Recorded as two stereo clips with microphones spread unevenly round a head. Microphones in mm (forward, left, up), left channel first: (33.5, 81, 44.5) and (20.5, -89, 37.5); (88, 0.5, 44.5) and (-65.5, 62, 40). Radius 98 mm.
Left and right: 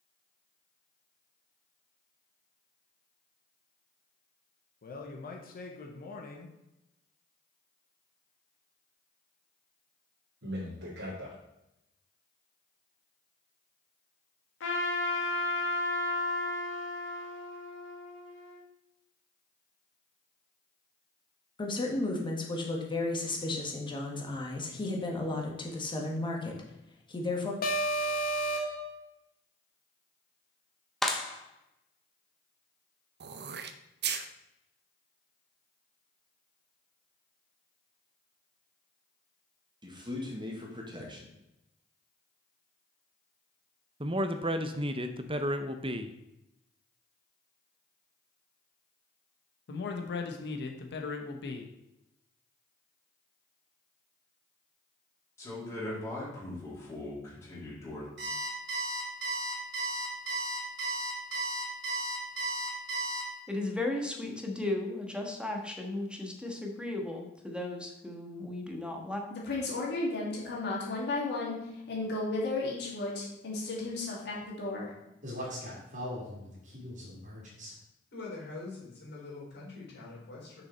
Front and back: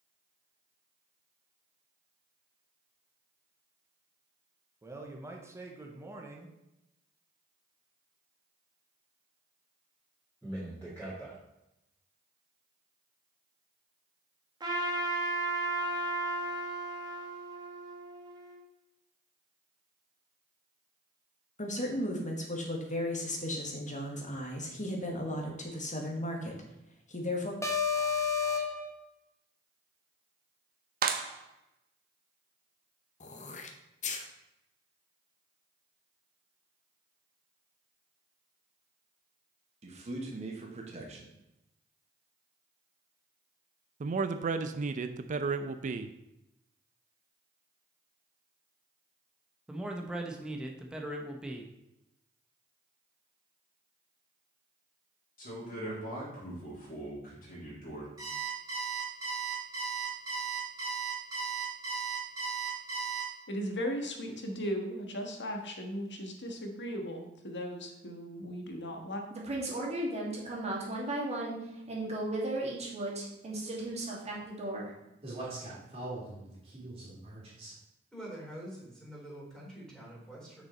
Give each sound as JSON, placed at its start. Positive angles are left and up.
{"t": 4.8, "sound": "a man speaking", "azimuth_deg": 90, "distance_m": 1.1}
{"t": 10.4, "sound": "a man speaking", "azimuth_deg": -100, "distance_m": 2.5}
{"t": 14.6, "sound": "a trumpet", "azimuth_deg": 95, "distance_m": 1.6}
{"t": 21.6, "sound": "a woman speaking", "azimuth_deg": 20, "distance_m": 1.6}
{"t": 27.6, "sound": "an alarm", "azimuth_deg": 50, "distance_m": 1.3}
{"t": 31.0, "sound": "a clap", "azimuth_deg": 175, "distance_m": 0.9}
{"t": 33.2, "sound": "throat clearing", "azimuth_deg": -70, "distance_m": 0.6}
{"t": 39.8, "sound": "a man speaking", "azimuth_deg": -155, "distance_m": 1.6}
{"t": 44.0, "sound": "a man speaking", "azimuth_deg": -155, "distance_m": 0.5}
{"t": 49.7, "sound": "a man speaking", "azimuth_deg": 75, "distance_m": 1.1}
{"t": 55.4, "sound": "a man speaking", "azimuth_deg": 10, "distance_m": 3.0}
{"t": 58.2, "sound": "an alarm clock", "azimuth_deg": -130, "distance_m": 2.0}
{"t": 63.5, "sound": "a woman speaking", "azimuth_deg": -10, "distance_m": 1.3}
{"t": 69.3, "sound": "a woman speaking", "azimuth_deg": 110, "distance_m": 2.5}
{"t": 75.2, "sound": "a man speaking", "azimuth_deg": -140, "distance_m": 2.0}
{"t": 78.1, "sound": "a woman speaking", "azimuth_deg": 65, "distance_m": 4.0}